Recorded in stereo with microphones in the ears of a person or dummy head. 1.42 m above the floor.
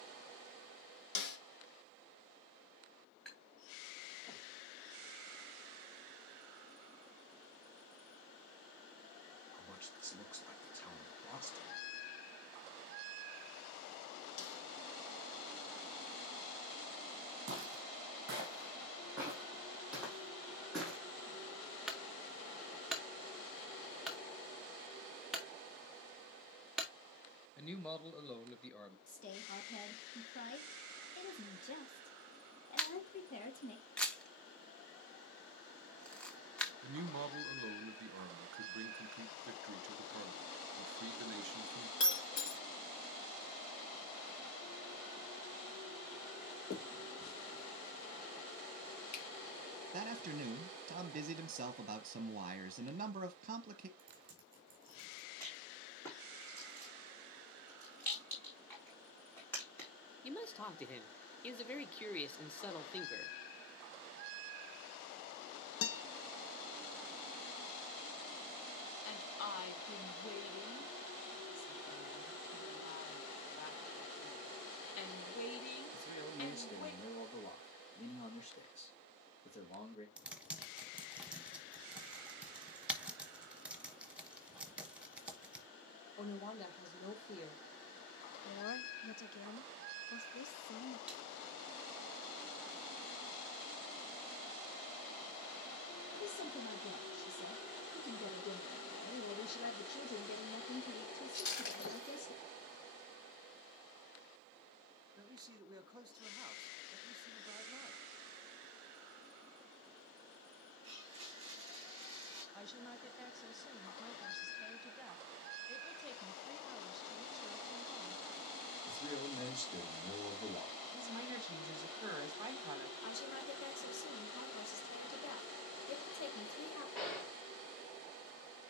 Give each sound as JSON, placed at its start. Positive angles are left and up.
{"t": 1.1, "sound": "a snare drum", "side_deg": 55, "distance_m": 1.5}
{"t": 3.2, "sound": "tapping", "side_deg": 5, "distance_m": 3.5}
{"t": 9.5, "sound": "a man speaking", "side_deg": 15, "distance_m": 1.4}
{"t": 14.4, "sound": "a snare drum", "side_deg": 85, "distance_m": 2.0}
{"t": 17.5, "sound": "footsteps", "side_deg": -30, "distance_m": 2.5}
{"t": 21.9, "sound": "a clunk", "side_deg": 5, "distance_m": 1.6}
{"t": 27.6, "sound": "a man speaking", "side_deg": 5, "distance_m": 1.2}
{"t": 29.1, "sound": "a woman speaking", "side_deg": 45, "distance_m": 1.7}
{"t": 32.8, "sound": "a camera shutter", "side_deg": 10, "distance_m": 0.7}
{"t": 36.8, "sound": "a man speaking", "side_deg": -70, "distance_m": 0.8}
{"t": 42.0, "sound": "breaking glass", "side_deg": 55, "distance_m": 2.5}
{"t": 46.7, "sound": "a finger snap", "side_deg": 55, "distance_m": 1.8}
{"t": 49.9, "sound": "a man speaking", "side_deg": -45, "distance_m": 0.7}
{"t": 54.0, "sound": "typing on a keyboard", "side_deg": -20, "distance_m": 3.0}
{"t": 55.4, "sound": "a rattle", "side_deg": 20, "distance_m": 3.5}
{"t": 60.2, "sound": "a man speaking", "side_deg": 10, "distance_m": 0.7}
{"t": 65.8, "sound": "a guitar", "side_deg": 70, "distance_m": 0.6}
{"t": 69.0, "sound": "a woman speaking", "side_deg": 80, "distance_m": 2.0}
{"t": 75.9, "sound": "a man speaking", "side_deg": 35, "distance_m": 1.9}
{"t": 80.2, "sound": "typing on a keyboard", "side_deg": -10, "distance_m": 1.1}
{"t": 86.2, "sound": "a woman speaking", "side_deg": 30, "distance_m": 1.6}
{"t": 88.5, "sound": "a woman speaking", "side_deg": 80, "distance_m": 0.5}
{"t": 91.1, "sound": "a snare drum", "side_deg": 0, "distance_m": 1.2}
{"t": 96.1, "sound": "a woman speaking", "side_deg": 55, "distance_m": 1.7}
{"t": 101.3, "sound": "breaking glass", "side_deg": 60, "distance_m": 3.0}
{"t": 105.2, "sound": "a man speaking", "side_deg": -15, "distance_m": 0.9}
{"t": 110.8, "sound": "a blender", "side_deg": -25, "distance_m": 3.0}
{"t": 112.5, "sound": "a woman speaking", "side_deg": 0, "distance_m": 1.1}
{"t": 118.9, "sound": "a man speaking", "side_deg": 30, "distance_m": 2.5}
{"t": 120.9, "sound": "a woman speaking", "side_deg": -15, "distance_m": 1.7}
{"t": 123.0, "sound": "a woman speaking", "side_deg": 85, "distance_m": 3.0}
{"t": 127.0, "sound": "a gunshot", "side_deg": 5, "distance_m": 5.0}